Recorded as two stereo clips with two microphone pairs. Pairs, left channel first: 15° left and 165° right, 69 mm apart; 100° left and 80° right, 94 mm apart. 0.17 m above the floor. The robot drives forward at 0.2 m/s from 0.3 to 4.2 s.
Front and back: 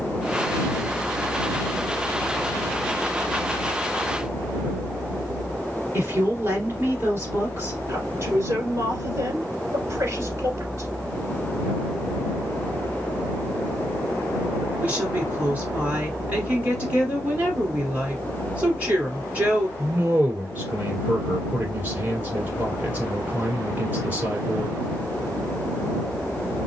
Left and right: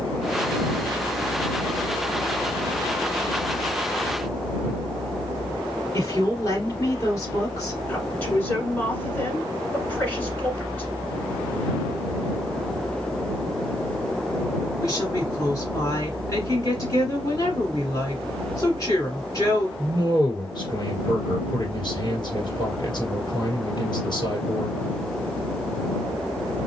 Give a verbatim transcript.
If you'll lend me those books. Up to his own Martha, then? A precious poppet. We shall be close by and can get together whenever we like. So cheer up, Joe. No, exclaimed Perker, putting his hands in his pockets and reclining against the sideboard.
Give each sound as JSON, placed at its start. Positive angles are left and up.
{"t": 5.9, "sound": "a woman speaking", "azimuth_deg": 145, "distance_m": 3.0}
{"t": 7.9, "sound": "a woman speaking", "azimuth_deg": 165, "distance_m": 1.8}
{"t": 14.8, "sound": "a woman speaking", "azimuth_deg": 135, "distance_m": 2.5}
{"t": 19.8, "sound": "a man speaking", "azimuth_deg": 135, "distance_m": 2.5}